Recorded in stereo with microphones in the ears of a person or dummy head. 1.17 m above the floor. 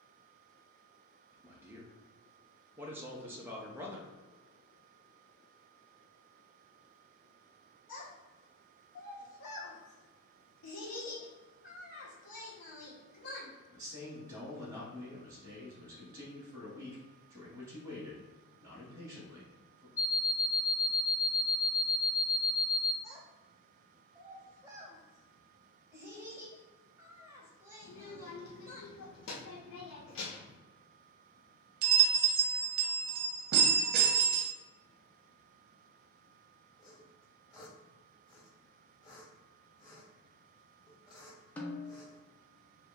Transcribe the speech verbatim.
My dear, what is all this about her brother? The same dull monotony of his days was continued for a week, during which he waited, not impatiently,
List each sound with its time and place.
1.3 s a man speaking: 10° right (ahead or behind), 0.5 m
7.9 s a child speaking: 65° left (ahead or behind), 1.2 m
13.7 s a man speaking: 10° right (ahead or behind), 1.1 m
20.0 s an alarm clock: 20° left (ahead or behind), 1.4 m
23.0 s a child speaking: 15° right (ahead or behind), 0.9 m
27.8 s a child speaking: 80° left, 0.5 m
31.8 s a bell: 55° right (ahead or behind), 0.7 m
36.8 s sawing: 25° left (ahead or behind), 1.4 m
41.6 s a snare drum: 15° left (ahead or behind), 0.5 m